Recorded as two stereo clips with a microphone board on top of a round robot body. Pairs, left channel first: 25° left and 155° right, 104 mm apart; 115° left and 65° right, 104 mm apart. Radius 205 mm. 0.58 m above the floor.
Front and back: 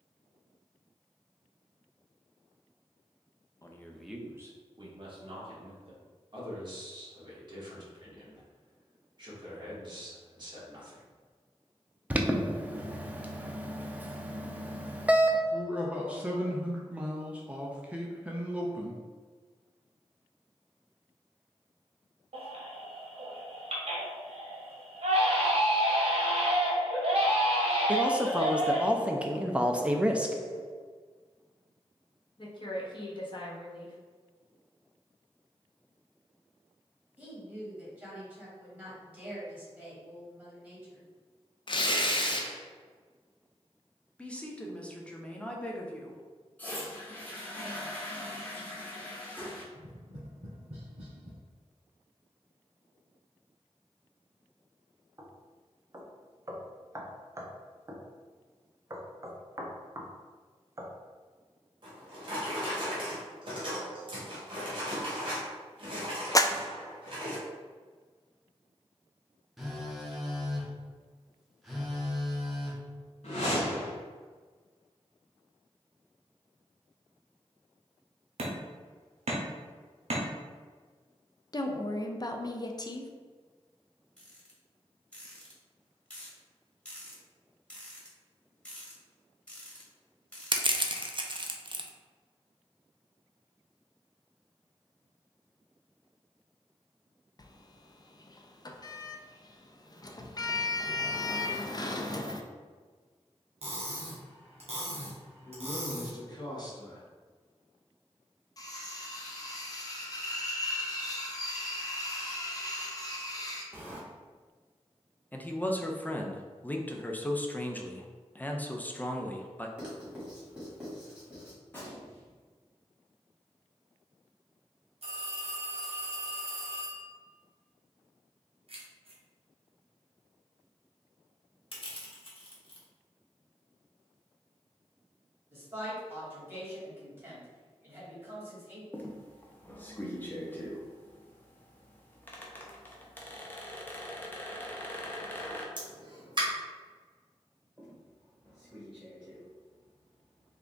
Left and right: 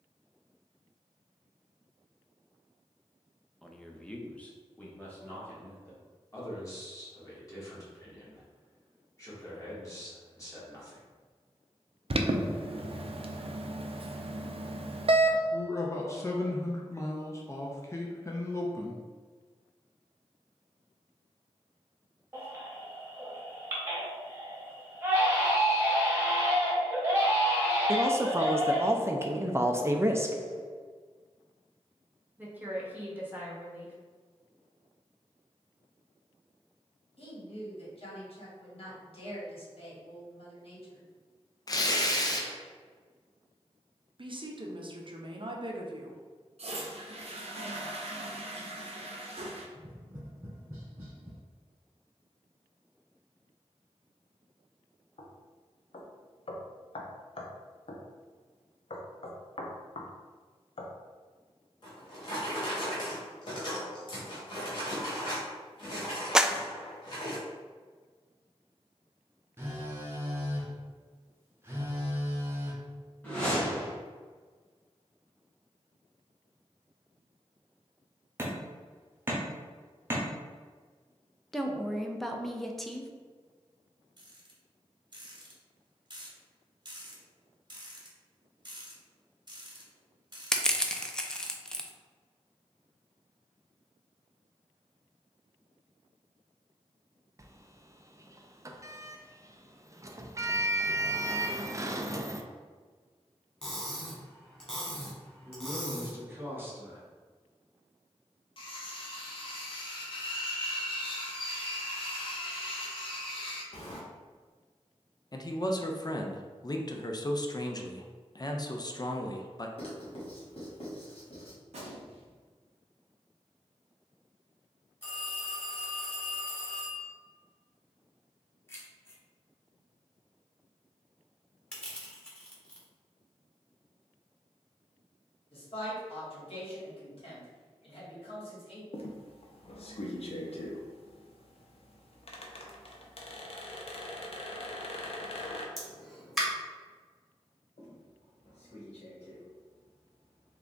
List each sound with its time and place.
3.6 s a man speaking: 30° left, 0.7 m; by 6.0 s 170° right, 1.5 m
6.3 s a man speaking: 165° left, 1.8 m
12.1 s an alarm: 85° right, 0.5 m
15.5 s a man speaking: 135° left, 0.7 m
22.3 s a baby crying: 135° right, 0.9 m
27.9 s a man speaking: 90° right, 0.6 m
32.4 s a woman speaking: straight ahead, 1.3 m
37.2 s a woman speaking: 130° left, 1.8 m
41.7 s tearing paper: 60° left, 0.5 m
44.2 s a woman speaking: 55° right, 0.8 m
46.6 s a toilet flushing: 50° right, 0.8 m
49.8 s tapping: 140° right, 1.0 m
55.2 s knocking: 140° left, 0.6 m
61.8 s a drawer: 160° left, 1.0 m
66.3 s a clap: 15° left, 0.5 m
69.6 s a phone buzzing: 70° right, 1.1 m
73.2 s a whoosh: 40° left, 0.7 m
78.4 s hammering: 135° right, 0.7 m
81.5 s a woman speaking: 25° left, 0.6 m
84.2 s a rattle: 50° right, 1.4 m
90.5 s crushing: 165° right, 0.6 m
97.4 s a sliding door: 15° right, 0.5 m
103.6 s cutlery clinking: 160° right, 1.5 m
105.5 s a man speaking: 5° right, 1.3 m
108.6 s cutlery clinking: 80° left, 0.7 m
113.7 s a sliding door: 130° left, 0.6 m
115.3 s a man speaking: 90° left, 0.6 m
119.8 s writing: 125° left, 1.8 m
121.7 s a gunshot: 50° right, 0.6 m
125.0 s a phone ringing: 175° right, 1.7 m
128.7 s keys jangling: straight behind, 1.1 m
131.7 s crushing: 35° left, 1.6 m
135.5 s a man speaking: 135° left, 2.0 m
138.9 s a squeak: 95° left, 0.7 m
145.8 s a pop: 155° right, 1.4 m
147.8 s a squeak: 120° left, 1.3 m